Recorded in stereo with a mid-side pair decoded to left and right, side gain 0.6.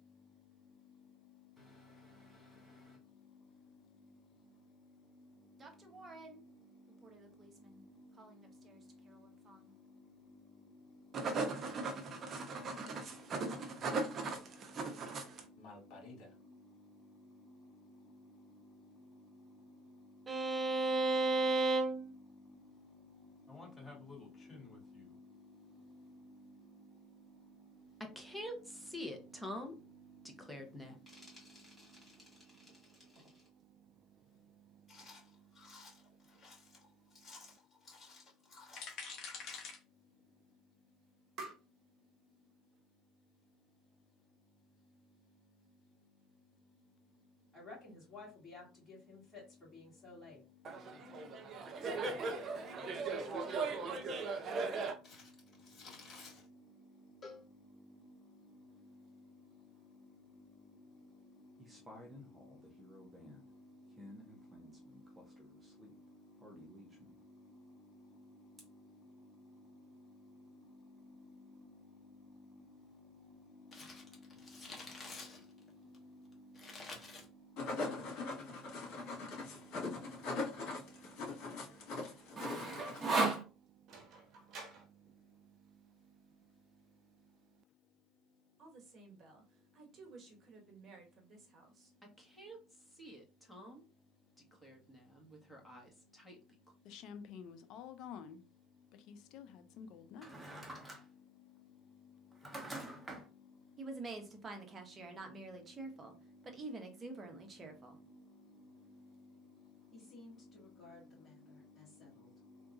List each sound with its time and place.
1.6 s a microwave: straight ahead, 2 m
5.6 s a woman speaking: 25° right, 1.1 m
11.1 s writing: 40° right, 0.8 m
15.6 s a man speaking: 65° left, 2 m
20.3 s a violin: 25° right, 0.5 m
23.5 s a man speaking: 15° left, 3 m
28.0 s a woman speaking: straight ahead, 1.0 m
31.1 s frying: 5° left, 2.5 m
34.9 s chewing: 30° left, 2.5 m
38.8 s a rattle: 50° left, 1.3 m
41.4 s tapping: 50° right, 1.3 m
47.5 s a woman speaking: 15° left, 2.5 m
50.6 s laughter: 45° right, 0.9 m
55.0 s crumpling: 35° left, 2.5 m
57.2 s a cowbell: 30° left, 0.7 m
61.6 s a man speaking: 20° right, 0.8 m
68.6 s a pop: 10° right, 1.9 m
73.7 s crumpling: 25° left, 1.1 m
77.6 s writing: 65° left, 2 m
82.4 s sawing: 25° right, 1.1 m
83.9 s a sliding door: 55° right, 1.1 m
88.6 s a woman speaking: 45° right, 1.5 m
92.0 s a woman speaking: 5° left, 1.5 m
96.8 s a woman speaking: 65° left, 0.6 m
100.2 s a drawer: 15° right, 1.0 m
103.8 s a woman speaking: 30° right, 1.1 m
109.9 s a woman speaking: 35° left, 2 m